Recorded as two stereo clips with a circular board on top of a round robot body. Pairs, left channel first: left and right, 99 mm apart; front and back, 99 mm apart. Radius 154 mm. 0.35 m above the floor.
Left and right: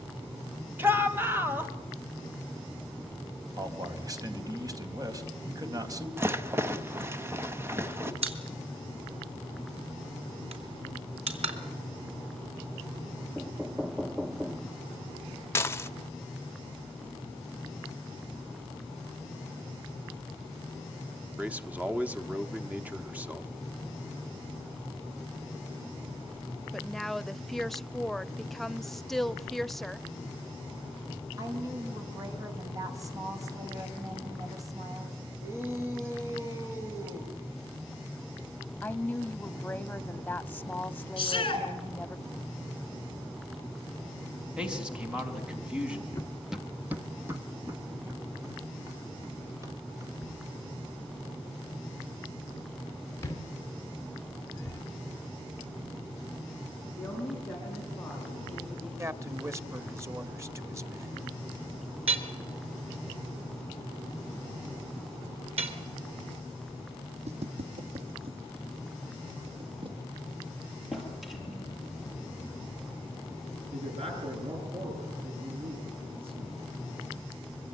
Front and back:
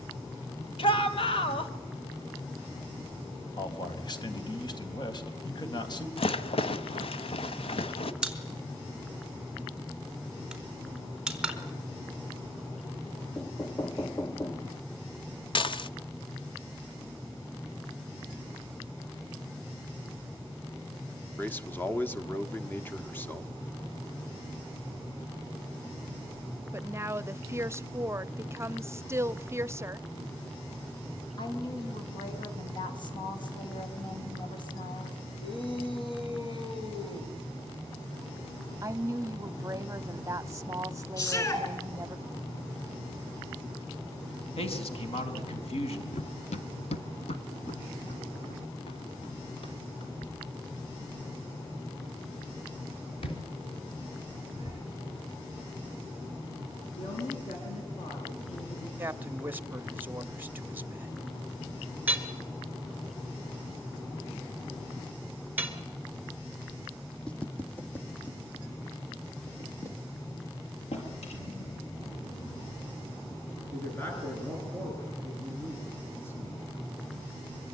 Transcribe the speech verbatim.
Come out! Barbed wire extended east and west. You could not see. Grace was always a roving nature herself. But now the fierce horde becomes still fiercer. I knew you were braver than that small slayer of men who never smiled. Ooh. I knew you were braver than that small slayer of men who never... Faces came out of the confusion. The captain whispered his orders to his men. Either backward or forward.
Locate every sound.
0.8 s a shout: 20° right, 2.5 m
3.6 s a man speaking: 40° right, 3.5 m
6.2 s a rattle: 25° right, 1.3 m
8.2 s a pop: 100° right, 4 m
13.3 s knocking: 15° right, 1.0 m
15.6 s dishes clattering: 25° left, 1.1 m
21.4 s a man speaking: 40° right, 1.5 m
26.7 s a woman speaking: 175° left, 0.8 m
31.4 s a woman speaking: 35° right, 4.5 m
35.4 s a shout: 25° right, 6.5 m
38.8 s a woman speaking: 150° left, 0.9 m
41.2 s a shout: 50° left, 8 m
44.6 s a man speaking: 10° right, 4 m
46.1 s running footsteps: 25° left, 0.5 m; by 50.1 s 30° right, 5 m
50.2 s a thud: 30° left, 3.5 m
57.0 s a woman speaking: 5° left, 6 m
59.0 s a man speaking: 125° right, 1.5 m
62.1 s hammering: 110° right, 3 m
67.3 s footsteps: 80° right, 1.0 m; by 70.0 s 60° right, 3.5 m
70.9 s a drawer: straight ahead, 5.5 m
73.7 s a man speaking: 65° right, 7.5 m